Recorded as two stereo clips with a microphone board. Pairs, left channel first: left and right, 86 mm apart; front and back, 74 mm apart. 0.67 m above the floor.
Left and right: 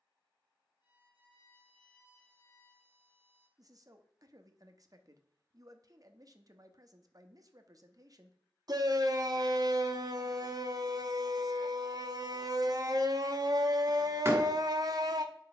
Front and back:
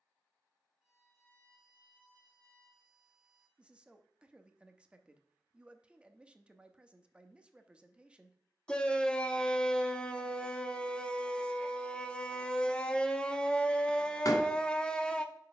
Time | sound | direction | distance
0.8 | a violin | 100° left | 3 m
3.6 | a man speaking | 110° right | 0.7 m
8.7 | a shout | 75° right | 0.8 m
14.2 | a door slam | 35° right | 1.6 m